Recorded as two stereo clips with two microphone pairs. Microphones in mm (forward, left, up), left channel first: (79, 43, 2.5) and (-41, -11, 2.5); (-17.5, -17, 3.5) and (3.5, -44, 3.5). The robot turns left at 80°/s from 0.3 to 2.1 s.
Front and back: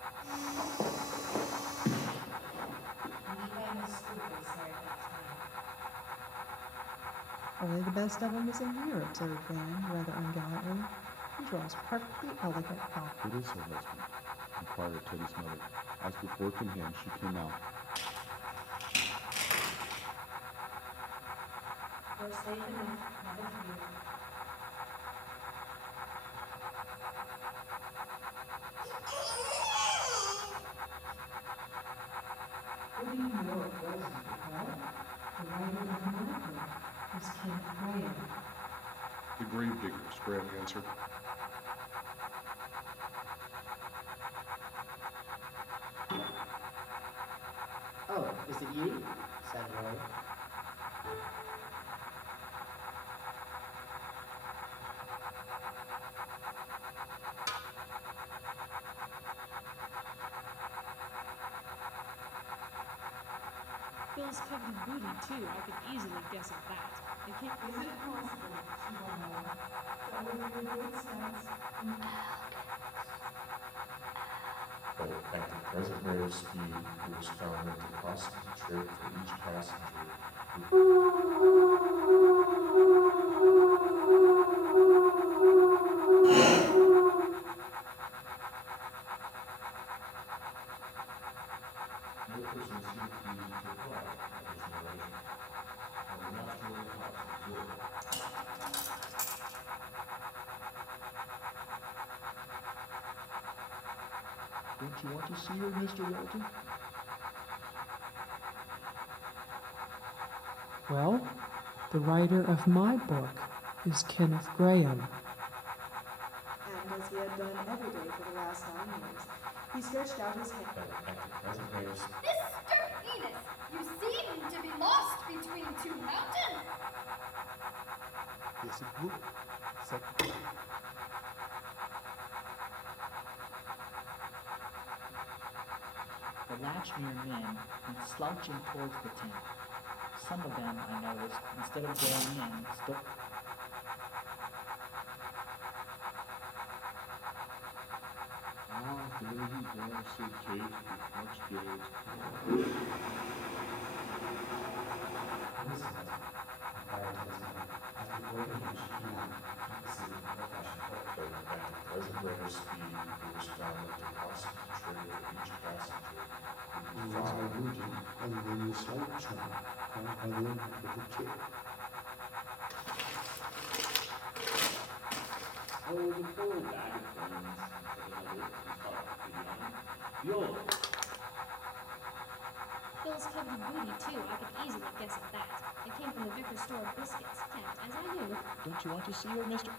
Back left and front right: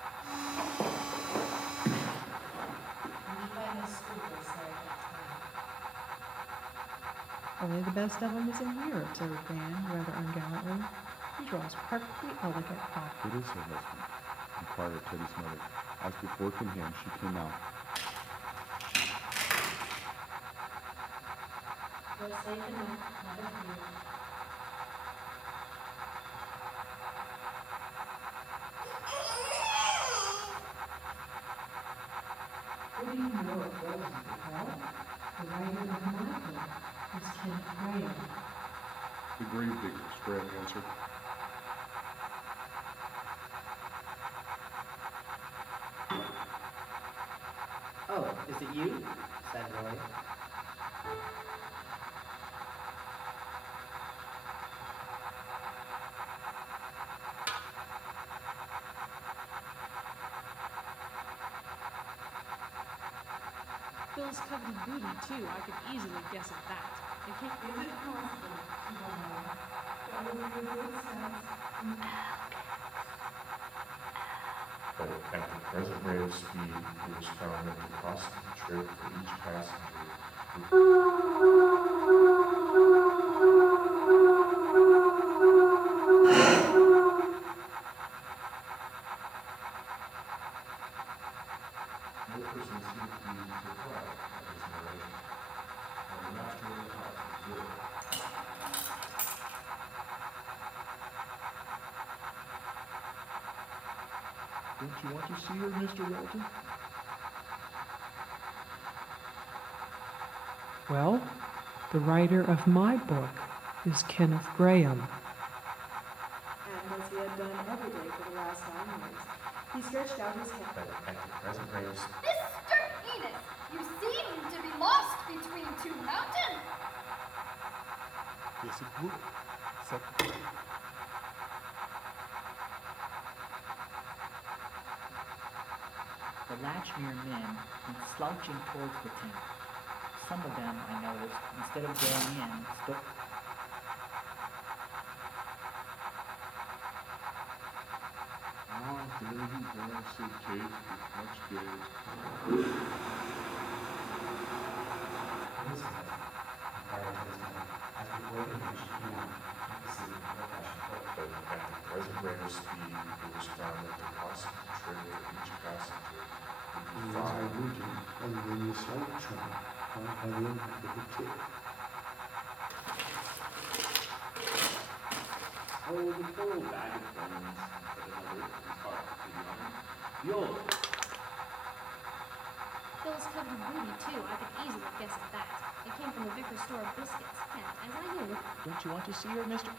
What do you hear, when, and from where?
0.8 s footsteps: 140° left, 6.5 m; by 3.2 s 35° left, 8 m
3.3 s a woman speaking: 145° right, 7 m
7.6 s a woman speaking: 85° left, 0.9 m
13.2 s a man speaking: 170° left, 0.6 m
17.9 s a crack: 35° left, 9 m
22.2 s a woman speaking: 90° right, 6.5 m
28.8 s a baby crying: 100° right, 5.5 m
33.0 s a woman speaking: 35° right, 4 m
34.4 s a woman speaking: 95° right, 9 m
39.4 s a man speaking: 115° left, 1.0 m
46.1 s a piano: 55° left, 8 m
48.1 s a man speaking: 100° right, 3 m
51.0 s a piano: 70° left, 3.5 m
57.5 s a snare drum: 90° right, 1.7 m
64.2 s a woman speaking: 175° right, 1.2 m
67.6 s a woman speaking: 90° right, 9.5 m
72.0 s whispering: 95° right, 0.9 m
75.0 s a man speaking: 105° right, 4 m
80.7 s an alarm: 140° right, 2.5 m
86.2 s breathing: 120° right, 4 m
92.3 s a man speaking: 50° left, 9.5 m
98.0 s a dropped coin: 95° right, 3 m
104.8 s a man speaking: 30° right, 0.9 m
110.9 s a woman speaking: 100° right, 0.6 m
116.7 s a woman speaking: 85° left, 2.5 m
120.8 s a man speaking: 165° right, 4 m
122.2 s a shout: 175° right, 3 m
128.6 s a man speaking: 105° right, 0.8 m
130.2 s a clap: 145° right, 3.5 m
136.5 s a man speaking: 25° right, 1.2 m
141.9 s tearing paper: straight behind, 1.7 m
148.7 s a man speaking: 65° left, 1.5 m
152.1 s a toilet flushing: 25° left, 3.5 m
155.6 s a man speaking: 55° left, 6 m
161.2 s a man speaking: 45° left, 5.5 m
166.9 s a man speaking: straight behind, 2.5 m
172.7 s crumpling: 55° right, 2.5 m
175.9 s a man speaking: 145° right, 3 m
180.7 s crushing: 10° right, 0.7 m
183.0 s a woman speaking: 10° right, 1.7 m
188.6 s a man speaking: 5° right, 0.8 m